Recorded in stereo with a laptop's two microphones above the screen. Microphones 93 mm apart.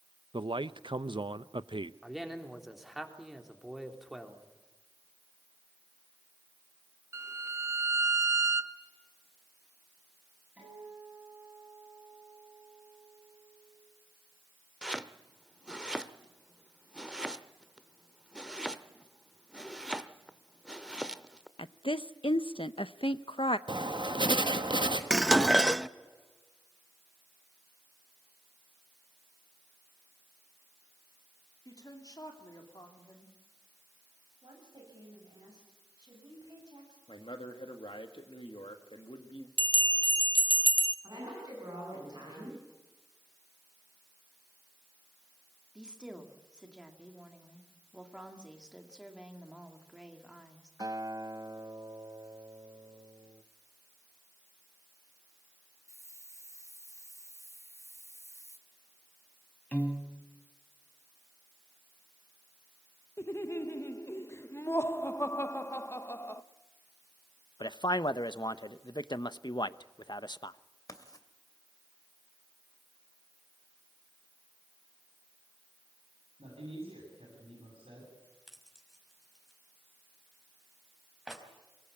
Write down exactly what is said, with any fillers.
The light comes on apace. Allenin was as happy as a boy of twelve. At this instant, a faint crack. He turned sharply upon them. Once they came and asked, should we pay tax? My mother had arrived at New York and would be... Have I knocked it wrong in time? Be still, said Jackie warningly, while Phronsie stood surveying them all with grave eyes. But if fine weather is wanted, the victim must be white, without a spot. Nothing easier, Captain Nemo said.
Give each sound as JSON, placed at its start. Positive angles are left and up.
{"t": 0.3, "sound": "a man speaking", "side_deg": -60, "distance_m": 0.8}
{"t": 2.0, "sound": "a man speaking", "side_deg": 0, "distance_m": 3.5}
{"t": 7.1, "sound": "a violin", "side_deg": -30, "distance_m": 0.8}
{"t": 10.6, "sound": "a guitar", "side_deg": -15, "distance_m": 9.5}
{"t": 14.8, "sound": "chopping", "side_deg": -10, "distance_m": 1.0}
{"t": 21.6, "sound": "a woman speaking", "side_deg": 65, "distance_m": 0.6}
{"t": 23.7, "sound": "writing", "side_deg": -55, "distance_m": 1.2}
{"t": 25.1, "sound": "dishes clattering", "side_deg": -5, "distance_m": 0.5}
{"t": 31.6, "sound": "a woman speaking", "side_deg": 45, "distance_m": 3.0}
{"t": 34.4, "sound": "a woman speaking", "side_deg": -50, "distance_m": 7.5}
{"t": 37.1, "sound": "a man speaking", "side_deg": 65, "distance_m": 1.9}
{"t": 39.6, "sound": "a bell", "side_deg": -80, "distance_m": 0.9}
{"t": 41.0, "sound": "a woman speaking", "side_deg": -40, "distance_m": 9.5}
{"t": 45.8, "sound": "a woman speaking", "side_deg": -10, "distance_m": 1.9}
{"t": 50.8, "sound": "a guitar", "side_deg": -40, "distance_m": 1.4}
{"t": 55.9, "sound": "a hiss", "side_deg": 30, "distance_m": 4.5}
{"t": 59.7, "sound": "a piano", "side_deg": 15, "distance_m": 2.5}
{"t": 63.2, "sound": "laughter", "side_deg": 30, "distance_m": 1.1}
{"t": 67.6, "sound": "a man speaking", "side_deg": 50, "distance_m": 0.7}
{"t": 70.9, "sound": "writing", "side_deg": 40, "distance_m": 2.0}
{"t": 76.4, "sound": "a man speaking", "side_deg": -85, "distance_m": 7.5}
{"t": 78.5, "sound": "keys jangling", "side_deg": -5, "distance_m": 4.0}